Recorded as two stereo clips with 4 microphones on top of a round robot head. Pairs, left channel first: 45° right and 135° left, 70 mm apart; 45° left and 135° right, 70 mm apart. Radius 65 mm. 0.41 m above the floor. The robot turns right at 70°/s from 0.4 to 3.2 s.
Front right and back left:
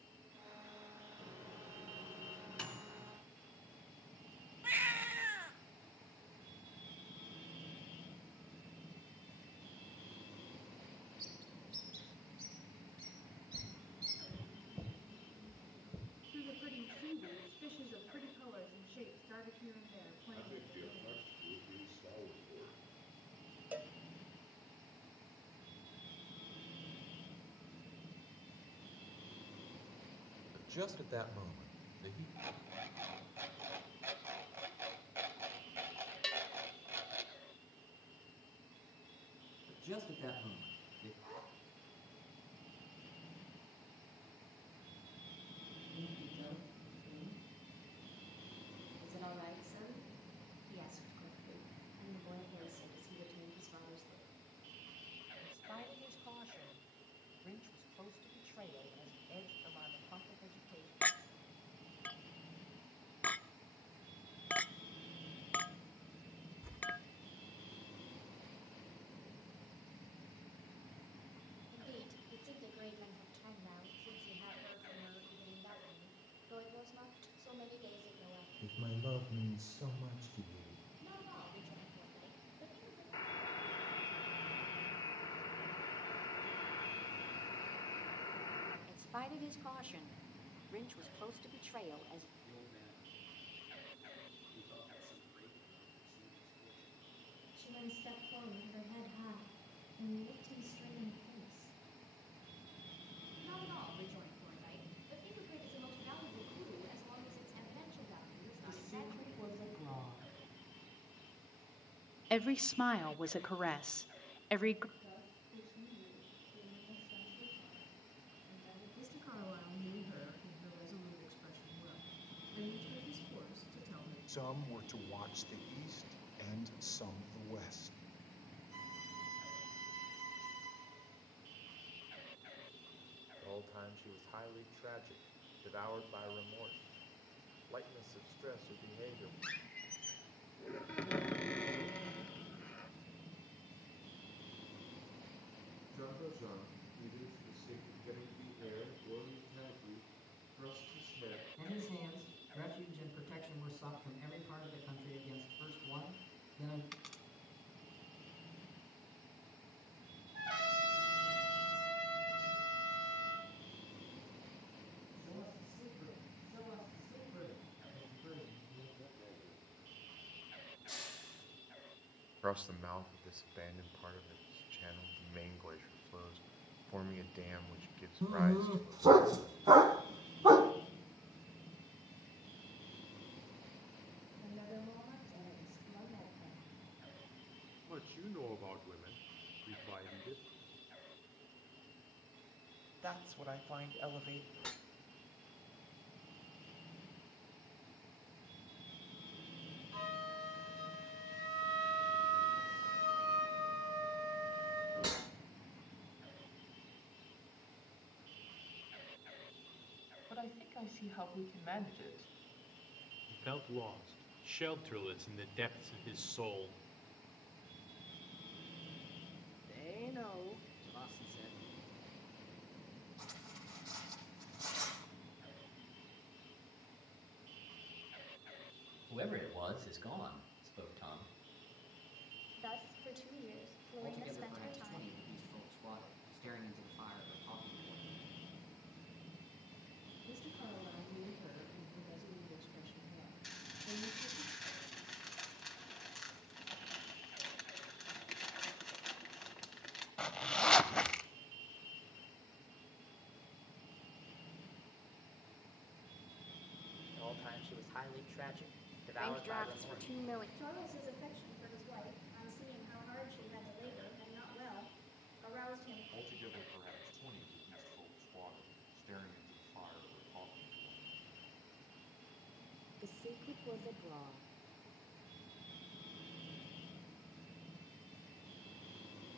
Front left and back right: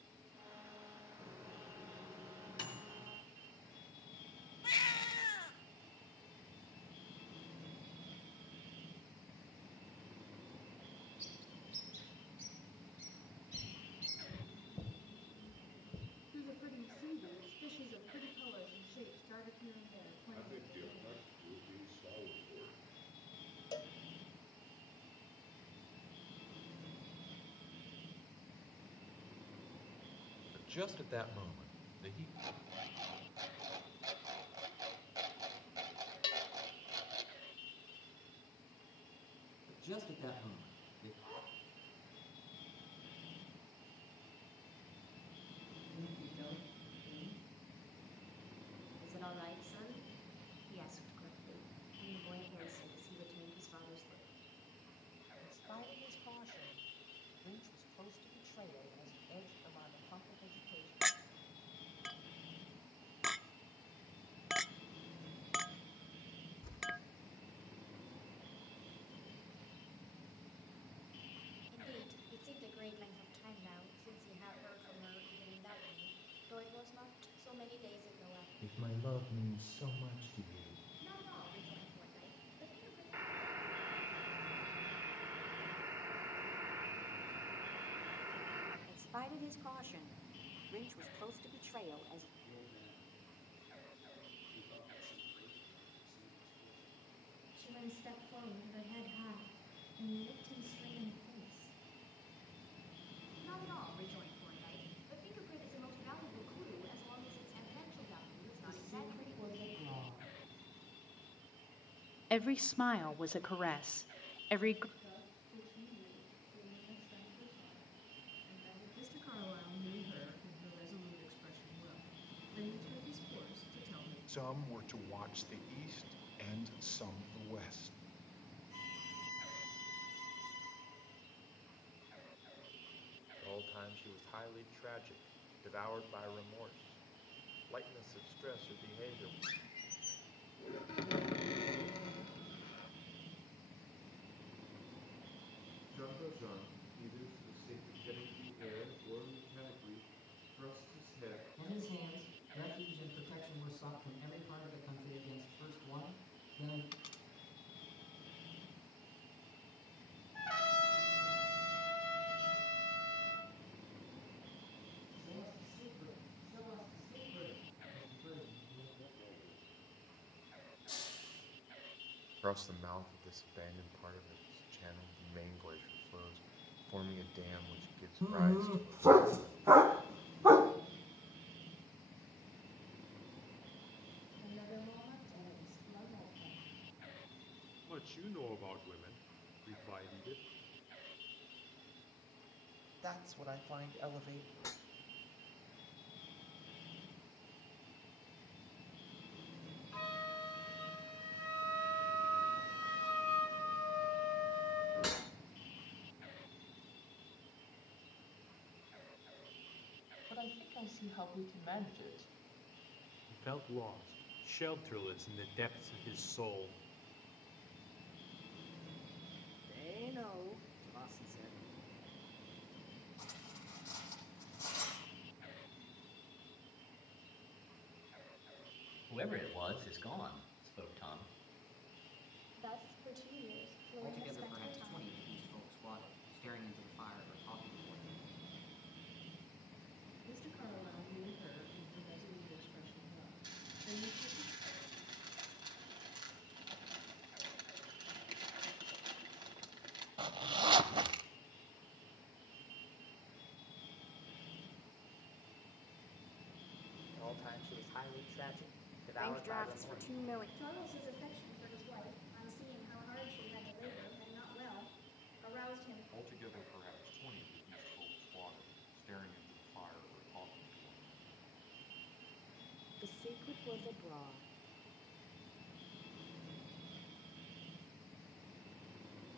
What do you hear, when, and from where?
1.2 s a microwave: 65° right, 3.5 m; by 3.1 s 70° left, 3.5 m
4.6 s a baby crying: 70° left, 1.0 m
11.2 s a bird: 160° left, 8 m
13.5 s tapping: 85° left, 6 m
16.3 s a woman speaking: 65° left, 5 m
20.3 s a man speaking: 170° left, 7.5 m
23.7 s a cowbell: 65° left, 0.8 m
30.5 s a man speaking: 150° left, 1.8 m
32.4 s an alarm clock: 170° right, 1.5 m
36.2 s a bell: 40° left, 0.6 m
39.7 s a man speaking: 85° left, 5.5 m
41.2 s a zipper: 115° left, 7.5 m
45.9 s a woman speaking: 135° left, 9.5 m
49.0 s a woman speaking: 130° left, 5.5 m
55.4 s a woman speaking: 60° left, 2.5 m
61.0 s a clink: 55° right, 0.6 m
66.6 s tearing paper: 75° left, 9 m
71.7 s a woman speaking: 140° left, 3 m
78.6 s a man speaking: 105° left, 2.0 m
81.0 s a woman speaking: 120° left, 7 m
83.1 s a buzzer: 75° right, 2.5 m
88.9 s a woman speaking: 165° right, 1.3 m
92.4 s a man speaking: 70° left, 8 m
97.6 s a woman speaking: 160° left, 7.5 m
103.4 s a woman speaking: 115° left, 4.5 m
108.7 s a woman speaking: 150° right, 3 m
112.3 s a woman speaking: 10° left, 0.7 m
115.0 s a woman speaking: 125° left, 6.5 m
119.0 s a woman speaking: straight behind, 7 m
124.3 s a man speaking: 25° right, 1.4 m
128.7 s a violin: straight behind, 4 m
133.4 s a man speaking: 125° left, 1.7 m
139.4 s a squeak: 30° left, 0.8 m
145.9 s a man speaking: 165° left, 5.5 m
151.6 s a man speaking: 55° left, 4.5 m
156.9 s a dropped coin: 40° left, 1.0 m
160.3 s a trumpet: 120° left, 4.5 m
165.2 s a man speaking: 170° right, 5 m
169.0 s a rattle: 45° left, 2.5 m
172.4 s a man speaking: 155° right, 1.5 m
178.2 s a dog barking: 170° left, 1.1 m
184.4 s a woman speaking: 90° left, 8.5 m
187.9 s a man speaking: 120° left, 1.4 m
193.0 s a woman speaking: 165° right, 2.0 m
194.6 s a whoosh: 30° left, 1.1 m
199.9 s a flute: 115° left, 6 m
204.9 s a whoosh: 140° left, 5.5 m
210.3 s a woman speaking: 25° left, 2.5 m
213.3 s a man speaking: 65° left, 1.3 m
219.7 s a man speaking: 110° right, 1.1 m
223.2 s cutlery clinking: 100° left, 9.5 m
229.1 s a man speaking: 120° left, 3 m
232.6 s a woman speaking: 145° right, 3 m
234.0 s a man speaking: 115° left, 5 m
240.3 s a woman speaking: 115° left, 8 m
243.4 s dishes clattering: 135° right, 2 m
250.2 s a zipper: 125° right, 0.6 m
257.2 s a man speaking: 55° left, 2 m
259.2 s a woman speaking: 15° left, 1.0 m
260.6 s a woman speaking: 90° left, 6.5 m
266.1 s a man speaking: 110° left, 3 m
273.0 s a woman speaking: 130° left, 1.2 m